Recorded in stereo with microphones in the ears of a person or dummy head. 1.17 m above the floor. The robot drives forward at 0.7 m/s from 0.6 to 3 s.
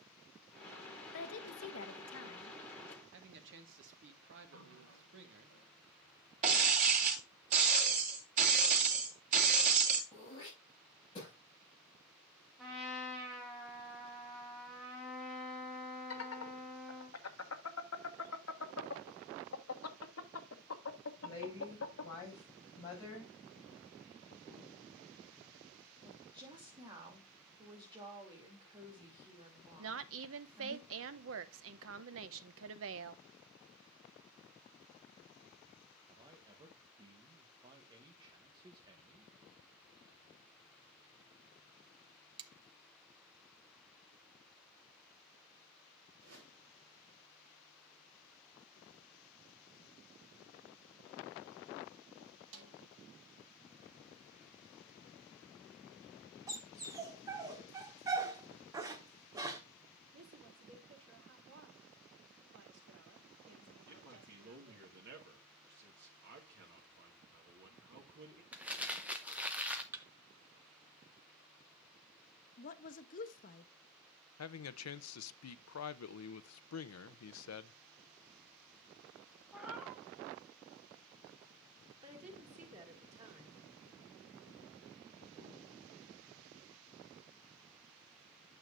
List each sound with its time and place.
1.1 s a woman speaking: 70° left (ahead or behind), 1.2 m; by 2.6 s 60° left (ahead or behind), 1.4 m
3.1 s a man speaking: 70° right (ahead or behind), 1.4 m
4.5 s a running tap: 60° right (ahead or behind), 4.5 m
6.4 s breaking glass: 45° right (ahead or behind), 2.5 m
10.1 s throat clearing: 25° left (ahead or behind), 6 m
12.6 s a trumpet: centre (ahead or behind), 3 m
16.1 s laughter: 70° left (ahead or behind), 1.3 m
21.2 s a woman speaking: 20° left (ahead or behind), 7 m
26.0 s a woman speaking: 25° right (ahead or behind), 2.5 m
29.8 s a woman speaking: 75° right (ahead or behind), 0.7 m
36.1 s a man speaking: 25° right (ahead or behind), 1.1 m
42.4 s cutlery clinking: 25° right (ahead or behind), 0.6 m
46.2 s a whoosh: 70° right (ahead or behind), 3.5 m
52.5 s a snare drum: 65° right (ahead or behind), 1.1 m
56.5 s a dog barking: 20° right (ahead or behind), 1.2 m
60.1 s a woman speaking: 90° right, 3 m
63.9 s a man speaking: 65° right (ahead or behind), 1.5 m
68.5 s crumpling: 10° right (ahead or behind), 0.8 m
69.9 s a thud: 15° right (ahead or behind), 1.1 m
72.6 s a woman speaking: 40° left (ahead or behind), 0.8 m
74.4 s a man speaking: 85° left, 0.6 m
79.5 s a cat meowing: centre (ahead or behind), 0.7 m
82.0 s a woman speaking: 40° right (ahead or behind), 2.5 m